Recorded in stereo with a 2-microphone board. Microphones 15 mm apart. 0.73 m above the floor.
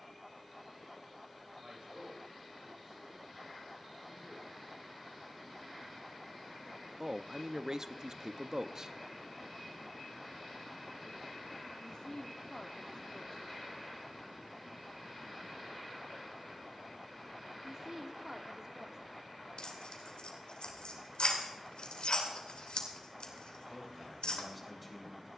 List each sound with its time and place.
1.6 s a man speaking: 60° right (ahead or behind), 9.5 m; by 4.7 s 50° right (ahead or behind), 10 m
7.0 s a man speaking: 40° right (ahead or behind), 0.6 m
11.8 s a woman speaking: 45° left (ahead or behind), 1.3 m
17.6 s a woman speaking: 30° right (ahead or behind), 1.7 m
19.6 s tearing paper: 75° left (ahead or behind), 2.5 m
23.7 s a man speaking: 10° left (ahead or behind), 3.5 m